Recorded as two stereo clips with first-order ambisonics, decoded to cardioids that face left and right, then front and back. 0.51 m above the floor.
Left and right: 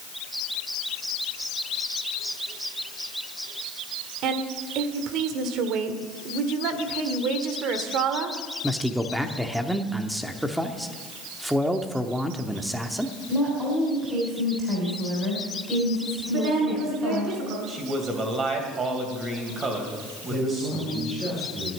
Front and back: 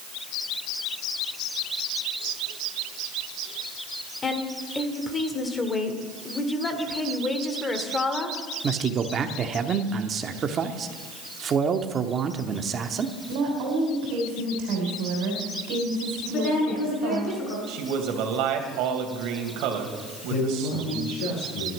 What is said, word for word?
And if you please, Mister Waite, would you let me pay you wages for Estralla? Must he go back to heaven unsacrificed, foiled for want of an assassin? Not only case in time, however, but then it was very difficult. She was of a light olive green color, with a smooth chest.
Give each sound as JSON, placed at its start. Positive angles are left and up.
{"t": 4.2, "sound": "a woman speaking", "azimuth_deg": -70, "distance_m": 1.6}
{"t": 8.6, "sound": "a man speaking", "azimuth_deg": -175, "distance_m": 0.8}
{"t": 13.3, "sound": "a woman speaking", "azimuth_deg": -160, "distance_m": 3.5}
{"t": 16.3, "sound": "a woman speaking", "azimuth_deg": -55, "distance_m": 5.5}
{"t": 17.7, "sound": "a man speaking", "azimuth_deg": -160, "distance_m": 3.0}
{"t": 20.3, "sound": "a man speaking", "azimuth_deg": -15, "distance_m": 6.5}